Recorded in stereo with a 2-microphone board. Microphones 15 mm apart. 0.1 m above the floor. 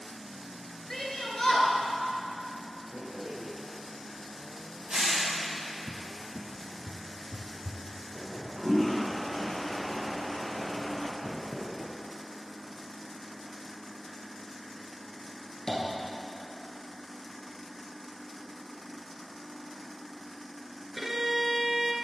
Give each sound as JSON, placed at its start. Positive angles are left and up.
{"t": 0.9, "sound": "a shout", "side_deg": 30, "distance_m": 1.4}
{"t": 2.9, "sound": "a rattle", "side_deg": -70, "distance_m": 2.5}
{"t": 5.9, "sound": "a cupboard door", "side_deg": 35, "distance_m": 0.7}
{"t": 8.2, "sound": "a toilet flushing", "side_deg": 60, "distance_m": 1.0}
{"t": 11.2, "sound": "crumpling", "side_deg": 45, "distance_m": 1.2}
{"t": 15.7, "sound": "tapping", "side_deg": 35, "distance_m": 1.8}
{"t": 21.0, "sound": "a violin", "side_deg": -25, "distance_m": 0.6}